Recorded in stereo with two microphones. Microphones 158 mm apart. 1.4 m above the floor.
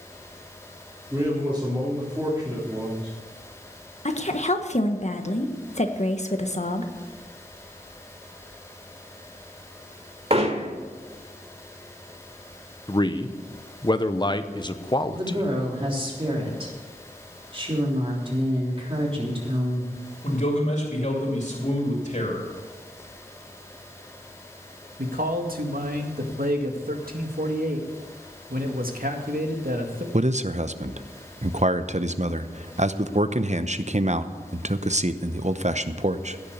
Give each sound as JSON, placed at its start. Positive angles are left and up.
{"t": 1.1, "sound": "a man speaking", "side_deg": -10, "distance_m": 3.0}
{"t": 4.0, "sound": "a woman speaking", "side_deg": 50, "distance_m": 1.4}
{"t": 10.3, "sound": "hammering", "side_deg": -45, "distance_m": 1.4}
{"t": 12.9, "sound": "a man speaking", "side_deg": 30, "distance_m": 0.8}
{"t": 15.1, "sound": "a woman speaking", "side_deg": -35, "distance_m": 3.5}
{"t": 20.2, "sound": "a man speaking", "side_deg": 55, "distance_m": 2.5}
{"t": 25.0, "sound": "a man speaking", "side_deg": -75, "distance_m": 1.8}
{"t": 30.1, "sound": "a man speaking", "side_deg": -50, "distance_m": 0.7}